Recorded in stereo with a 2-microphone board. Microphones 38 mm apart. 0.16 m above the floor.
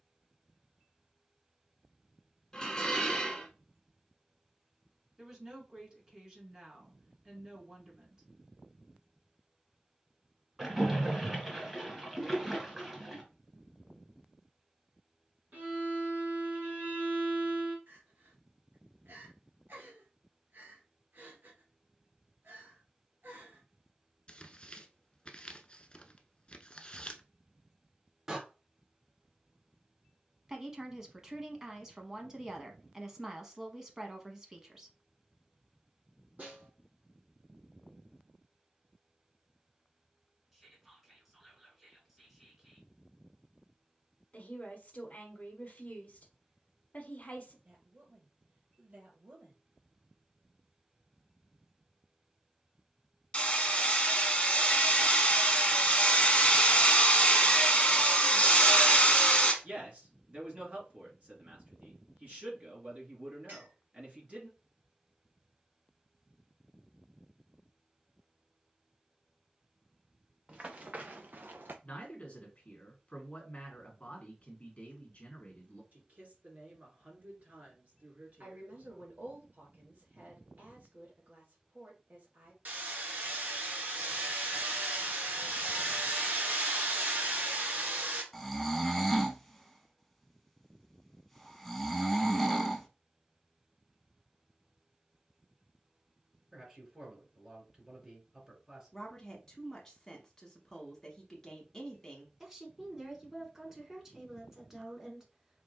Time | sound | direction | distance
2.5 | dishes clattering | 15° left (ahead or behind) | 1.2 m
5.2 | a woman speaking | 20° right (ahead or behind) | 2.0 m
10.6 | a splash | 10° right (ahead or behind) | 1.5 m
15.5 | a violin | 50° right (ahead or behind) | 1.7 m
17.9 | crying | 70° right (ahead or behind) | 1.7 m
24.3 | tearing paper | 25° left (ahead or behind) | 0.6 m
28.3 | a door slam | 15° right (ahead or behind) | 1.6 m
30.5 | a woman speaking | 15° right (ahead or behind) | 1.0 m
36.4 | a snare drum | 45° right (ahead or behind) | 3 m
40.5 | whispering | 10° right (ahead or behind) | 2.5 m
44.3 | a woman speaking | 30° left (ahead or behind) | 1.3 m
47.6 | a woman speaking | 50° right (ahead or behind) | 3.5 m
53.3 | hammering | 25° left (ahead or behind) | 1.2 m
59.6 | a man speaking | 40° right (ahead or behind) | 2.5 m
63.5 | a clink | 65° right (ahead or behind) | 2.5 m
70.5 | running footsteps | 35° right (ahead or behind) | 1.3 m
71.8 | a man speaking | 30° left (ahead or behind) | 1.6 m
75.9 | a man speaking | 50° right (ahead or behind) | 2.5 m
78.4 | a woman speaking | 55° right (ahead or behind) | 2.5 m
82.7 | hammering | 55° right (ahead or behind) | 1.5 m
88.3 | snoring | centre (ahead or behind) | 0.7 m
96.5 | a man speaking | 20° right (ahead or behind) | 3.5 m
98.9 | a woman speaking | 10° left (ahead or behind) | 1.0 m
102.4 | a woman speaking | 15° right (ahead or behind) | 1.8 m